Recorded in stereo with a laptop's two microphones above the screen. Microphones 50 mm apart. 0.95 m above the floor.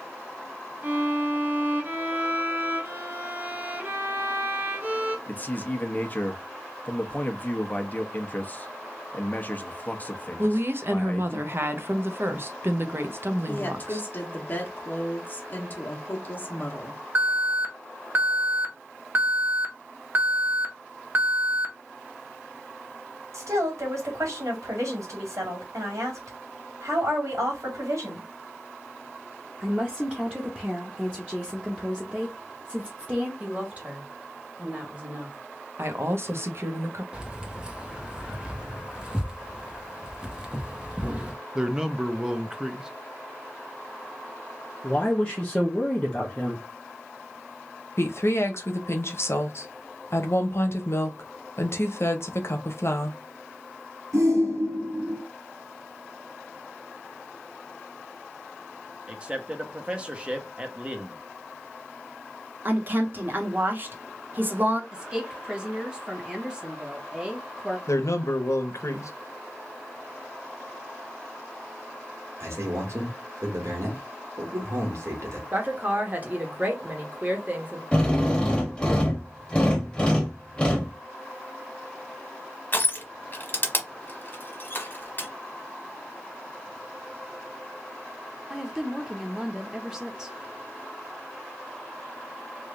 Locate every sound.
0.8 s a violin: 40° right (ahead or behind), 1.0 m
5.3 s a man speaking: 30° left (ahead or behind), 0.9 m
10.4 s a woman speaking: 50° right (ahead or behind), 0.7 m
13.5 s a woman speaking: 35° left (ahead or behind), 1.2 m
17.1 s an alarm: 35° right (ahead or behind), 0.7 m
23.3 s a woman speaking: 80° right, 2 m
29.6 s a woman speaking: 20° right (ahead or behind), 0.7 m
33.4 s a woman speaking: 30° right (ahead or behind), 1.3 m
35.8 s a woman speaking: 55° right (ahead or behind), 0.9 m
37.1 s keys jangling: 20° right (ahead or behind), 1.0 m
41.5 s a man speaking: 15° right (ahead or behind), 0.7 m
44.8 s a woman speaking: 15° left (ahead or behind), 1.0 m
48.0 s a woman speaking: 55° left (ahead or behind), 0.7 m
54.1 s a shout: 75° right (ahead or behind), 2 m
59.1 s a man speaking: 25° right (ahead or behind), 1.1 m
62.6 s a woman speaking: 45° right (ahead or behind), 1.2 m
64.9 s a woman speaking: 20° right (ahead or behind), 1.7 m
67.9 s a man speaking: 80° left, 0.8 m
72.4 s a man speaking: 65° right (ahead or behind), 1.7 m
75.5 s a woman speaking: 35° right (ahead or behind), 1.4 m
77.9 s a drill: 15° left (ahead or behind), 1.6 m
82.7 s crushing: 40° left (ahead or behind), 1.0 m
88.5 s a woman speaking: 10° right (ahead or behind), 0.6 m